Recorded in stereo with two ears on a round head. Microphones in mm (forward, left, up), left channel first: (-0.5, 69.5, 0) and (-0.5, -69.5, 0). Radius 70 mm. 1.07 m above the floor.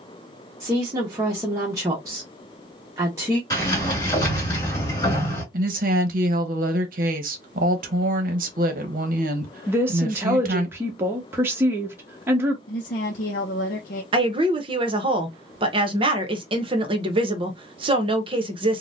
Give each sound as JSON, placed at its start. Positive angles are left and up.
{"t": 0.6, "sound": "a woman speaking", "side_deg": -20, "distance_m": 1.0}
{"t": 3.5, "sound": "a sliding door", "side_deg": 20, "distance_m": 2.0}
{"t": 5.5, "sound": "a woman speaking", "side_deg": -60, "distance_m": 0.9}
{"t": 9.7, "sound": "a woman speaking", "side_deg": -15, "distance_m": 1.0}
{"t": 12.7, "sound": "a woman speaking", "side_deg": 55, "distance_m": 0.5}
{"t": 14.1, "sound": "a woman speaking", "side_deg": -35, "distance_m": 0.9}